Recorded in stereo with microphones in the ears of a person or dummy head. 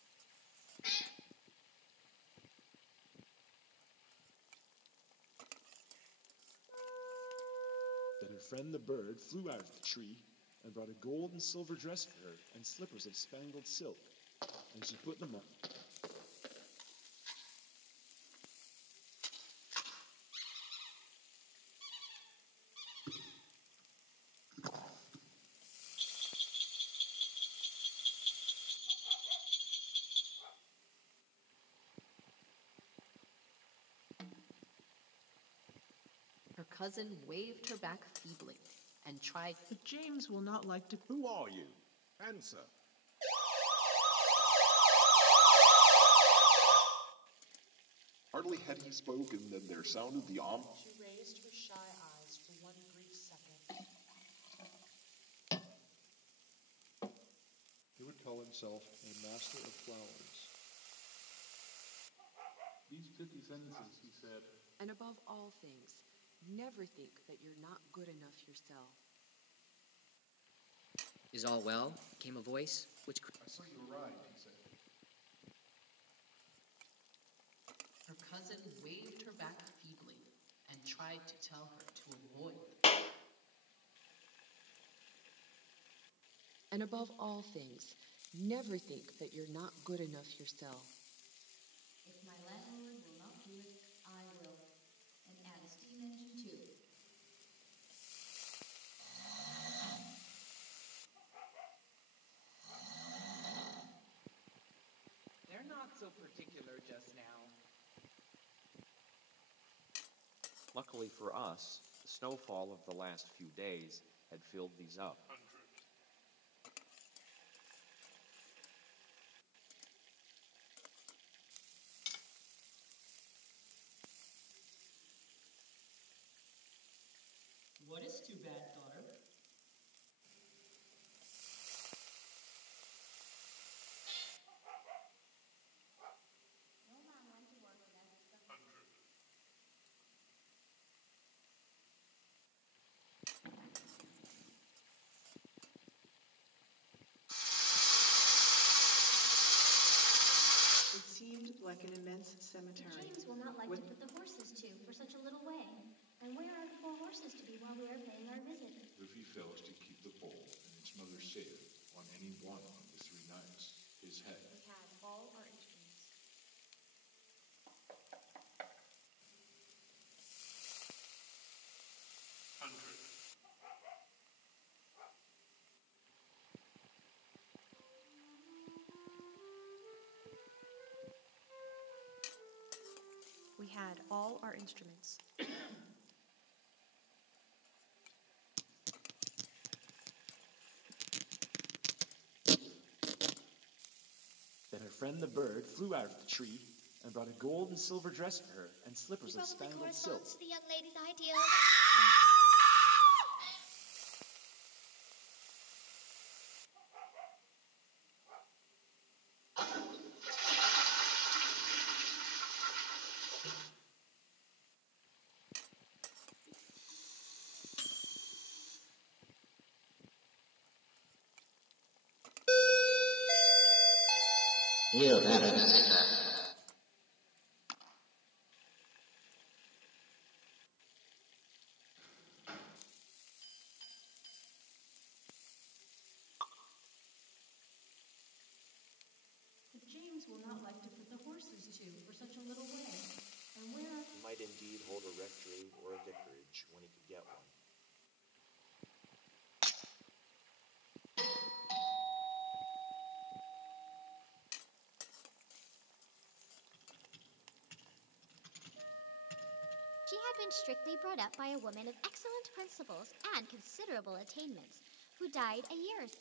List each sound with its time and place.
0.8 s a cat meowing: 55° left (ahead or behind), 1.0 m
6.7 s a flute: 20° left (ahead or behind), 2.0 m
8.2 s a man speaking: 30° left (ahead or behind), 0.6 m
14.4 s running footsteps: 25° right (ahead or behind), 8 m
16.8 s chewing: 5° left (ahead or behind), 5.5 m
20.3 s a squeak: 35° right (ahead or behind), 8 m
23.1 s a thud: 80° right, 5.5 m
26.0 s a bell: 5° right (ahead or behind), 7 m
34.2 s a snare drum: 5° left (ahead or behind), 1.4 m
36.6 s a woman speaking: 15° right (ahead or behind), 1.1 m
39.7 s a woman speaking: 80° left, 0.7 m
41.1 s a man speaking: 20° right (ahead or behind), 0.5 m
43.2 s a siren: 45° right (ahead or behind), 5.5 m; by 46.8 s 65° right (ahead or behind), 9 m
48.3 s a man speaking: 20° right (ahead or behind), 1.8 m
50.7 s a woman speaking: 80° right, 5 m
53.7 s a clink: 25° left (ahead or behind), 0.6 m
58.0 s a man speaking: 35° left (ahead or behind), 0.9 m
62.9 s a man speaking: 20° left (ahead or behind), 2 m
64.8 s a woman speaking: 80° right, 0.8 m
71.3 s a man speaking: 50° left (ahead or behind), 0.6 m
73.4 s a man speaking: 25° right (ahead or behind), 8 m
78.1 s a woman speaking: 60° right (ahead or behind), 5.5 m
82.8 s a clap: 30° left (ahead or behind), 0.6 m
86.7 s a woman speaking: 20° right (ahead or behind), 0.9 m
92.0 s a woman speaking: centre (ahead or behind), 9.5 m
99.0 s snoring: 75° right (ahead or behind), 3 m
105.5 s a woman speaking: 55° right (ahead or behind), 3.5 m
110.7 s a man speaking: 20° right (ahead or behind), 0.8 m
115.3 s a man speaking: 30° right (ahead or behind), 3 m
122.1 s tapping: 65° left (ahead or behind), 1.2 m
127.8 s a woman speaking: 75° right (ahead or behind), 7.5 m
134.1 s a cat meowing: 25° right (ahead or behind), 2.0 m
136.8 s a woman speaking: 30° right (ahead or behind), 7 m
138.5 s a man speaking: 5° left (ahead or behind), 7 m
143.4 s an explosion: 80° right, 6.5 m
147.3 s a drill: 30° right (ahead or behind), 7.5 m
150.9 s a woman speaking: 40° left (ahead or behind), 3 m
152.8 s a woman speaking: 65° right (ahead or behind), 5 m
158.9 s a man speaking: 30° right (ahead or behind), 4.5 m
164.5 s a woman speaking: 10° right (ahead or behind), 5.5 m
167.7 s knocking: 40° right (ahead or behind), 1.9 m
172.6 s a man speaking: 5° left (ahead or behind), 8 m
177.7 s a flute: 40° right (ahead or behind), 9.5 m
183.6 s a woman speaking: 80° right, 0.8 m
185.4 s a cough: 5° right (ahead or behind), 6.5 m
188.6 s tearing paper: 30° right (ahead or behind), 0.6 m
194.7 s a man speaking: 30° right (ahead or behind), 1.2 m
199.3 s a woman speaking: 50° left (ahead or behind), 1.2 m
201.3 s a scream: 65° right (ahead or behind), 3 m
203.4 s a cat meowing: 70° right (ahead or behind), 2.5 m
209.6 s a toilet flushing: 55° right (ahead or behind), 1.6 m
216.4 s a running tap: 35° left (ahead or behind), 7 m
217.8 s a microwave: 30° left (ahead or behind), 1.5 m
222.5 s a doorbell: 10° left (ahead or behind), 0.9 m
227.7 s crushing: 55° left (ahead or behind), 3 m
232.0 s a drawer: 10° right (ahead or behind), 3.5 m
233.4 s a clink: 20° left (ahead or behind), 6.5 m
236.4 s dripping: 15° right (ahead or behind), 1.5 m
239.7 s a woman speaking: 55° right (ahead or behind), 6 m
244.1 s a man speaking: 25° right (ahead or behind), 2.5 m
249.6 s breaking glass: 35° right (ahead or behind), 0.9 m
251.2 s a doorbell: 35° right (ahead or behind), 9.5 m
256.7 s typing on a keyboard: 15° right (ahead or behind), 7.5 m
258.8 s a flute: 85° right, 1.3 m
260.1 s a woman speaking: 85° right, 0.7 m